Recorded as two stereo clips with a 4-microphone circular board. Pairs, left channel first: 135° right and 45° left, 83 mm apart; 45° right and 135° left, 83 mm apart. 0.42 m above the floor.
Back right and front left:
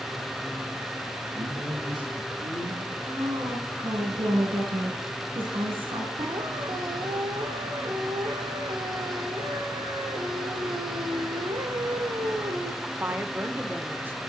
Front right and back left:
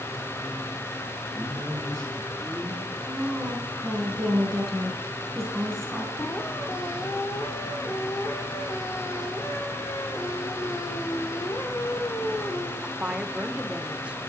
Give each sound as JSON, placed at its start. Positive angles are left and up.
{"t": 1.3, "sound": "a man speaking", "azimuth_deg": 35, "distance_m": 6.0}
{"t": 3.0, "sound": "a woman speaking", "azimuth_deg": 40, "distance_m": 5.0}
{"t": 6.2, "sound": "a squeak", "azimuth_deg": 15, "distance_m": 2.0}
{"t": 12.8, "sound": "a woman speaking", "azimuth_deg": 80, "distance_m": 0.8}